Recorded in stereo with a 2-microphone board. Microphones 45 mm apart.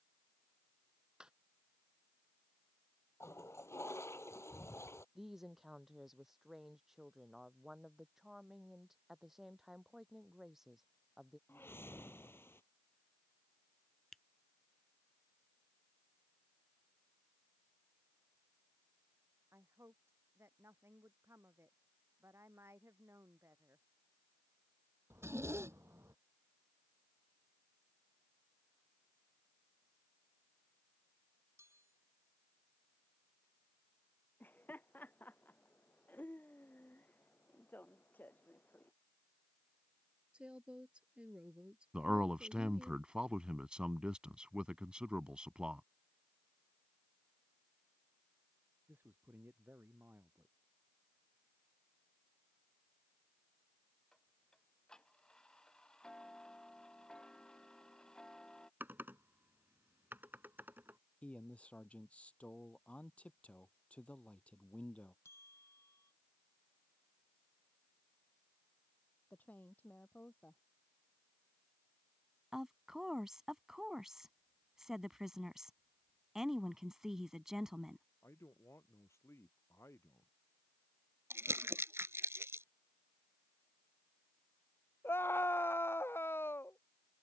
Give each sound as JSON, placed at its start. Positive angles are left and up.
{"t": 1.2, "sound": "laughter", "side_deg": -15}
{"t": 3.2, "sound": "a toilet flushing", "side_deg": 75}
{"t": 5.2, "sound": "a woman speaking", "side_deg": -5}
{"t": 11.5, "sound": "a whoosh", "side_deg": 55}
{"t": 14.1, "sound": "a finger snap", "side_deg": 5}
{"t": 19.5, "sound": "a woman speaking", "side_deg": -70}
{"t": 25.1, "sound": "a zipper", "side_deg": -70}
{"t": 31.6, "sound": "a chime", "side_deg": -75}
{"t": 34.4, "sound": "laughter", "side_deg": 45}
{"t": 40.3, "sound": "a woman speaking", "side_deg": -20}
{"t": 41.9, "sound": "a man speaking", "side_deg": -20}
{"t": 48.9, "sound": "a man speaking", "side_deg": -40}
{"t": 54.1, "sound": "ticking", "side_deg": 15}
{"t": 58.8, "sound": "typing on a keyboard", "side_deg": -45}
{"t": 61.2, "sound": "a man speaking", "side_deg": 25}
{"t": 65.2, "sound": "a bell", "side_deg": 70}
{"t": 69.3, "sound": "a woman speaking", "side_deg": 35}
{"t": 72.5, "sound": "a woman speaking", "side_deg": -10}
{"t": 78.2, "sound": "a man speaking", "side_deg": 80}
{"t": 81.3, "sound": "crumpling", "side_deg": -60}
{"t": 85.0, "sound": "a scream", "side_deg": 55}